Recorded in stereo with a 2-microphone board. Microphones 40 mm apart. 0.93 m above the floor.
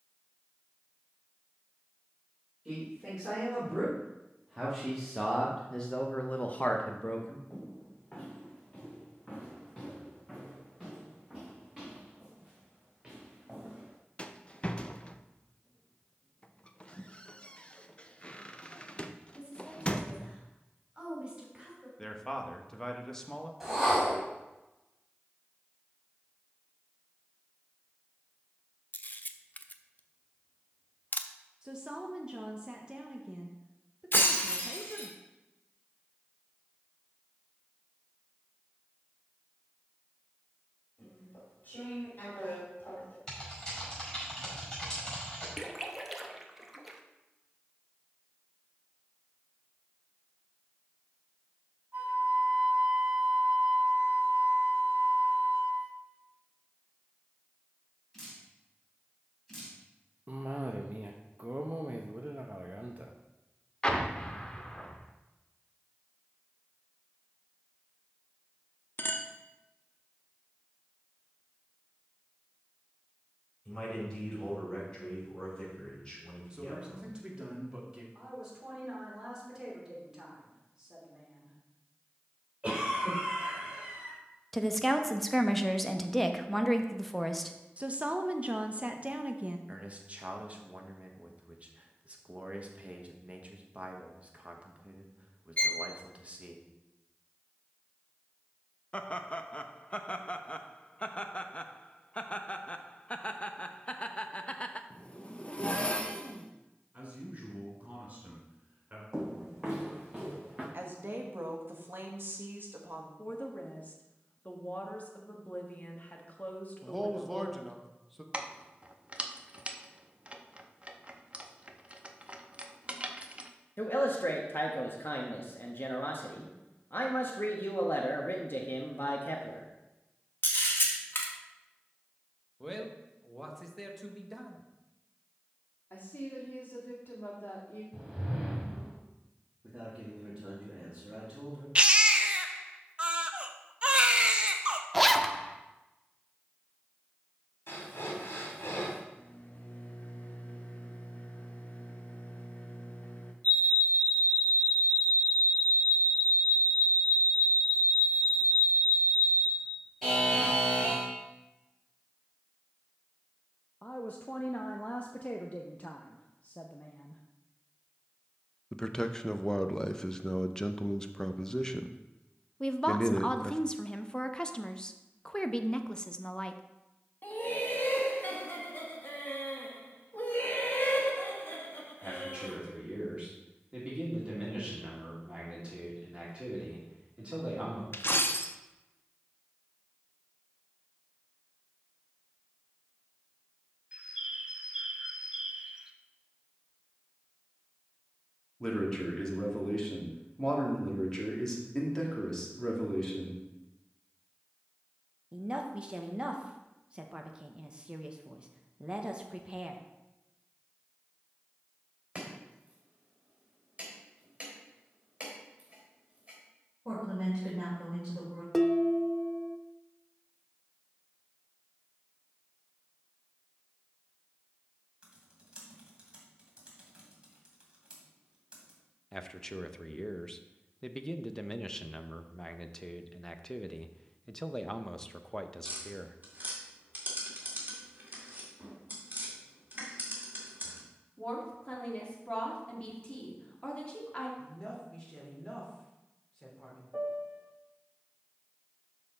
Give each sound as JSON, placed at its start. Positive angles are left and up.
{"t": 2.6, "sound": "a man speaking", "side_deg": -10, "distance_m": 3.5}
{"t": 7.5, "sound": "footsteps", "side_deg": 25, "distance_m": 5.0}
{"t": 14.2, "sound": "a rattle", "side_deg": 25, "distance_m": 0.5}
{"t": 19.3, "sound": "a woman speaking", "side_deg": -25, "distance_m": 3.5}
{"t": 22.0, "sound": "a man speaking", "side_deg": 10, "distance_m": 1.0}
{"t": 23.6, "sound": "a whoosh", "side_deg": -5, "distance_m": 3.5}
{"t": 28.9, "sound": "a camera shutter", "side_deg": 45, "distance_m": 0.5}
{"t": 31.6, "sound": "a woman speaking", "side_deg": -20, "distance_m": 0.9}
{"t": 34.1, "sound": "breaking glass", "side_deg": 55, "distance_m": 1.8}
{"t": 41.0, "sound": "chewing", "side_deg": 50, "distance_m": 2.5}
{"t": 43.3, "sound": "typing on a keyboard", "side_deg": 20, "distance_m": 5.0}
{"t": 45.6, "sound": "a splash", "side_deg": -5, "distance_m": 0.8}
{"t": 51.9, "sound": "a flute", "side_deg": -30, "distance_m": 3.0}
{"t": 58.1, "sound": "dripping", "side_deg": 5, "distance_m": 4.0}
{"t": 60.3, "sound": "a cough", "side_deg": -45, "distance_m": 0.7}
{"t": 63.8, "sound": "an explosion", "side_deg": 25, "distance_m": 1.0}
{"t": 69.0, "sound": "a clink", "side_deg": 60, "distance_m": 0.9}
{"t": 73.7, "sound": "a man speaking", "side_deg": 15, "distance_m": 4.5}
{"t": 76.5, "sound": "a man speaking", "side_deg": -20, "distance_m": 2.0}
{"t": 78.2, "sound": "a woman speaking", "side_deg": -15, "distance_m": 3.0}
{"t": 82.6, "sound": "a cough", "side_deg": -20, "distance_m": 3.5}
{"t": 84.5, "sound": "a woman speaking", "side_deg": 5, "distance_m": 0.8}
{"t": 87.8, "sound": "a woman speaking", "side_deg": -35, "distance_m": 0.8}
{"t": 89.7, "sound": "a man speaking", "side_deg": -35, "distance_m": 1.2}
{"t": 95.6, "sound": "a violin", "side_deg": 30, "distance_m": 0.6}
{"t": 98.9, "sound": "laughter", "side_deg": 30, "distance_m": 0.7}
{"t": 104.9, "sound": "a zipper", "side_deg": 30, "distance_m": 0.8}
{"t": 106.9, "sound": "a man speaking", "side_deg": -35, "distance_m": 3.5}
{"t": 109.1, "sound": "footsteps", "side_deg": -15, "distance_m": 1.7}
{"t": 110.7, "sound": "a woman speaking", "side_deg": -60, "distance_m": 1.5}
{"t": 113.2, "sound": "a woman speaking", "side_deg": 40, "distance_m": 1.4}
{"t": 116.8, "sound": "a man speaking", "side_deg": 0, "distance_m": 1.0}
{"t": 118.3, "sound": "keys jangling", "side_deg": -30, "distance_m": 0.7}
{"t": 123.8, "sound": "a man speaking", "side_deg": 60, "distance_m": 1.1}
{"t": 130.4, "sound": "a camera shutter", "side_deg": 60, "distance_m": 1.6}
{"t": 132.6, "sound": "a man speaking", "side_deg": 0, "distance_m": 1.2}
{"t": 135.9, "sound": "a woman speaking", "side_deg": 55, "distance_m": 2.0}
{"t": 137.9, "sound": "a whoosh", "side_deg": -10, "distance_m": 2.0}
{"t": 139.6, "sound": "a man speaking", "side_deg": -20, "distance_m": 1.8}
{"t": 141.8, "sound": "a baby crying", "side_deg": -25, "distance_m": 0.7}
{"t": 144.9, "sound": "a zipper", "side_deg": 5, "distance_m": 0.6}
{"t": 147.7, "sound": "breathing", "side_deg": 70, "distance_m": 2.0}
{"t": 149.1, "sound": "a microwave", "side_deg": 40, "distance_m": 0.9}
{"t": 153.4, "sound": "a fire alarm", "side_deg": 45, "distance_m": 2.0}
{"t": 160.0, "sound": "a buzzer", "side_deg": 5, "distance_m": 5.0}
{"t": 163.8, "sound": "a woman speaking", "side_deg": 40, "distance_m": 0.6}
{"t": 168.7, "sound": "a man speaking", "side_deg": 15, "distance_m": 0.5}
{"t": 172.6, "sound": "a woman speaking", "side_deg": 20, "distance_m": 0.6}
{"t": 177.2, "sound": "laughter", "side_deg": 50, "distance_m": 1.9}
{"t": 182.0, "sound": "a man speaking", "side_deg": -30, "distance_m": 2.5}
{"t": 187.9, "sound": "a dropped coin", "side_deg": 60, "distance_m": 0.5}
{"t": 193.9, "sound": "a bird", "side_deg": -20, "distance_m": 0.8}
{"t": 198.6, "sound": "a man speaking", "side_deg": 15, "distance_m": 2.0}
{"t": 205.3, "sound": "a woman speaking", "side_deg": -25, "distance_m": 0.9}
{"t": 212.2, "sound": "chopping", "side_deg": -30, "distance_m": 3.5}
{"t": 216.8, "sound": "a woman speaking", "side_deg": -15, "distance_m": 3.0}
{"t": 218.5, "sound": "dishes clattering", "side_deg": 5, "distance_m": 0.5}
{"t": 225.0, "sound": "typing on a keyboard", "side_deg": -25, "distance_m": 2.5}
{"t": 229.1, "sound": "a man speaking", "side_deg": 15, "distance_m": 0.6}
{"t": 235.7, "sound": "tapping", "side_deg": -45, "distance_m": 2.5}
{"t": 241.2, "sound": "a woman speaking", "side_deg": 25, "distance_m": 2.0}
{"t": 244.4, "sound": "a woman speaking", "side_deg": 15, "distance_m": 3.0}
{"t": 246.9, "sound": "a piano", "side_deg": -15, "distance_m": 1.1}